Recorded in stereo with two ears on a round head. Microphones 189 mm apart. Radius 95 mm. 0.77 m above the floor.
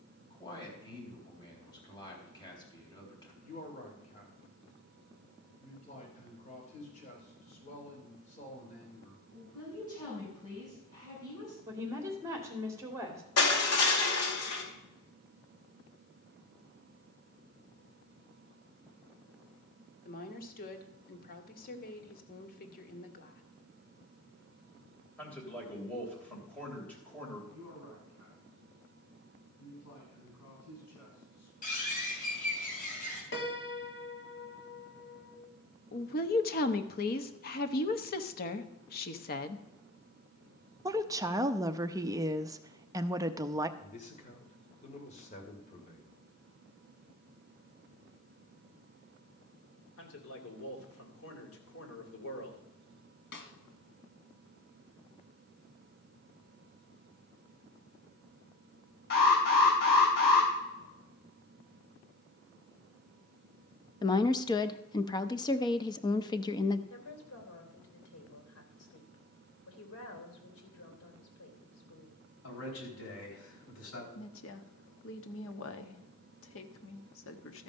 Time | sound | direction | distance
0.2 | a man speaking | 20° left (ahead or behind) | 4 m
3.4 | a man speaking | 35° left (ahead or behind) | 3 m
9.3 | a woman speaking | 40° left (ahead or behind) | 4.5 m
11.7 | a woman speaking | 15° right (ahead or behind) | 2.5 m
13.4 | crushing | 80° left | 2.5 m
20.1 | a woman speaking | 45° left (ahead or behind) | 1.6 m
25.2 | a man speaking | 10° left (ahead or behind) | 3 m
27.5 | a man speaking | 80° left | 6.5 m
31.6 | a bird | 40° left (ahead or behind) | 3 m
33.3 | a piano | 60° left (ahead or behind) | 1.8 m
35.9 | a woman speaking | 45° left (ahead or behind) | 0.9 m
40.9 | a woman speaking | 15° right (ahead or behind) | 0.5 m
43.8 | a man speaking | 35° left (ahead or behind) | 2.5 m
50.0 | a man speaking | 75° left (ahead or behind) | 3 m
53.3 | a snare drum | 60° left (ahead or behind) | 2 m
59.1 | an alarm | 50° left (ahead or behind) | 5 m
64.0 | a woman speaking | 20° left (ahead or behind) | 0.5 m
66.9 | a woman speaking | 80° left | 3 m
72.4 | a man speaking | 75° left (ahead or behind) | 4.5 m
74.2 | a woman speaking | 65° left (ahead or behind) | 1.2 m